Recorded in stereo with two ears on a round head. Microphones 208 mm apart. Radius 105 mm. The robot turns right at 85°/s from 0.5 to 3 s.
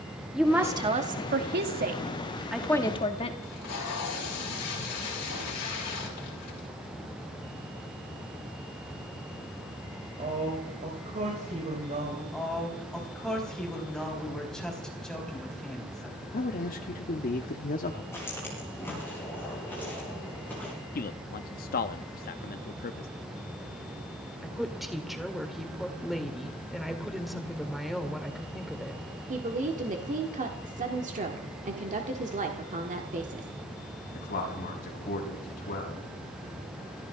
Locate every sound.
0.3 s a woman speaking: 175° right, 1.4 m; by 3.3 s 35° left, 1.4 m
3.4 s tape being pulled: 80° left, 5.5 m
10.2 s a man speaking: 35° right (ahead or behind), 3.5 m
12.3 s a man speaking: 5° left (ahead or behind), 4.5 m
16.3 s a man speaking: 35° left (ahead or behind), 0.9 m
18.1 s footsteps: 10° left (ahead or behind), 10 m; by 20.8 s 5° left (ahead or behind), 11 m
20.9 s a man speaking: 40° left (ahead or behind), 0.6 m
24.4 s a woman speaking: centre (ahead or behind), 2 m
29.3 s a woman speaking: 35° right (ahead or behind), 1.5 m
34.1 s a man speaking: 45° left (ahead or behind), 6 m